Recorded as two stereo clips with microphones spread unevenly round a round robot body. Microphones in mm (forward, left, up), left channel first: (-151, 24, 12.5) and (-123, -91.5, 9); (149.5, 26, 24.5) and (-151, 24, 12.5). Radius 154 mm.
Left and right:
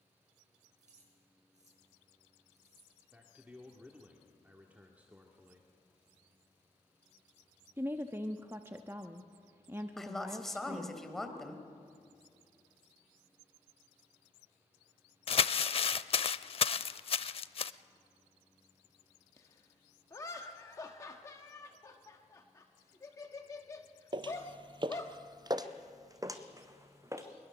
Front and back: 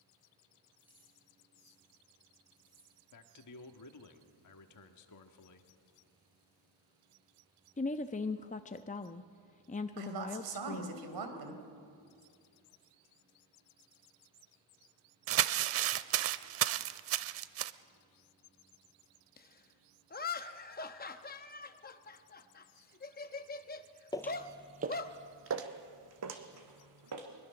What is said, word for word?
Back to the old riddling, I returned scornfully. She made a vain clutch at Dowling, and with I have lots of songs scream, if you want them.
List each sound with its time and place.
0.8 s keys jangling: 95° right, 7 m; by 3.0 s 105° right, 6 m
3.1 s a man speaking: straight ahead, 1.5 m
7.8 s a woman speaking: 35° right, 0.5 m
10.0 s a woman speaking: 170° right, 3.5 m
15.3 s crumpling: 140° left, 0.6 m
19.4 s laughter: 45° left, 1.1 m
24.1 s footsteps: 65° right, 0.7 m; by 27.3 s 140° right, 3 m